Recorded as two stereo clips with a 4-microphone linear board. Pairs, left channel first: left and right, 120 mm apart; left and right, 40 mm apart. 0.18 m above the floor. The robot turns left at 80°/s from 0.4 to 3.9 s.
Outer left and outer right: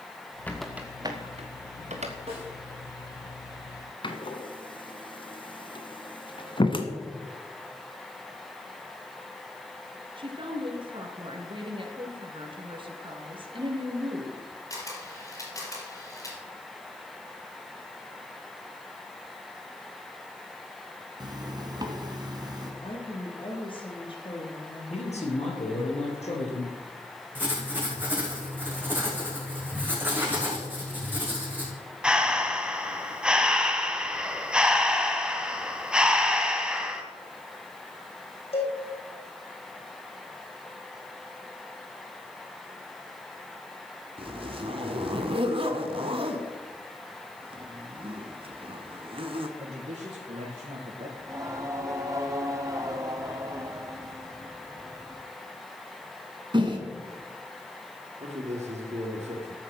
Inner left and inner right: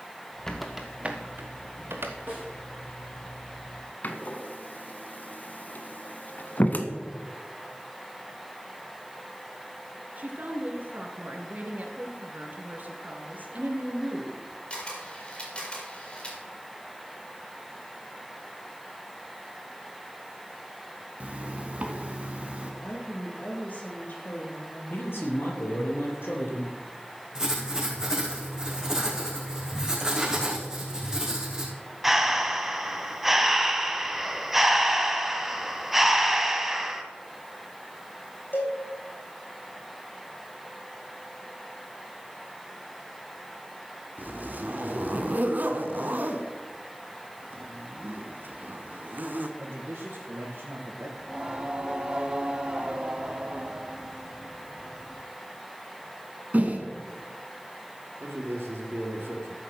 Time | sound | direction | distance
0.5 | a squeak | 15° left (ahead or behind) | 1.7 m
2.3 | a snare drum | 55° right (ahead or behind) | 6 m
4.0 | a door slam | 45° left (ahead or behind) | 1.5 m
10.2 | a woman speaking | 45° right (ahead or behind) | 2.5 m
14.7 | a camera shutter | 30° left (ahead or behind) | 4.5 m
21.2 | a zipper | 35° right (ahead or behind) | 2 m
22.8 | a woman speaking | 45° left (ahead or behind) | 4.5 m
24.9 | a man speaking | 65° left (ahead or behind) | 4.5 m
27.4 | writing | 15° right (ahead or behind) | 4 m
32.0 | breathing | 5° right (ahead or behind) | 1.7 m
38.5 | a cowbell | 55° left (ahead or behind) | 5 m
44.2 | a zipper | 50° right (ahead or behind) | 1.6 m
49.6 | a man speaking | 60° right (ahead or behind) | 3.5 m
51.2 | singing | 25° right (ahead or behind) | 1.2 m
56.5 | a whoosh | 40° right (ahead or behind) | 2 m
58.2 | a man speaking | 70° right (ahead or behind) | 4 m